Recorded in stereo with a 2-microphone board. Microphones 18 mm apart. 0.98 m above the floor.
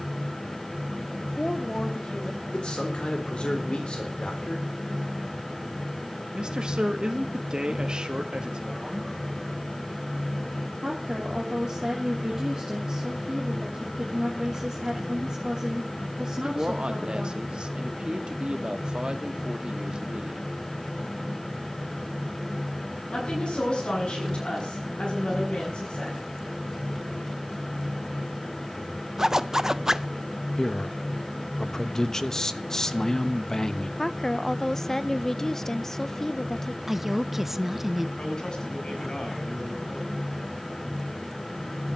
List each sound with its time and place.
1.2 s a woman speaking: 65° left (ahead or behind), 2.5 m
2.5 s a man speaking: 80° left, 3.5 m
6.3 s a man speaking: 55° right (ahead or behind), 1.6 m
10.8 s a woman speaking: 35° right (ahead or behind), 3 m
16.4 s a woman speaking: 60° right (ahead or behind), 1.9 m
23.1 s a woman speaking: 80° left, 7.5 m
29.2 s a zipper: 30° right (ahead or behind), 0.6 m
30.6 s a man speaking: 30° left (ahead or behind), 1.0 m
34.0 s a woman speaking: 20° left (ahead or behind), 0.5 m
36.9 s a woman speaking: 15° right (ahead or behind), 0.5 m
38.2 s a man speaking: 50° left (ahead or behind), 5.5 m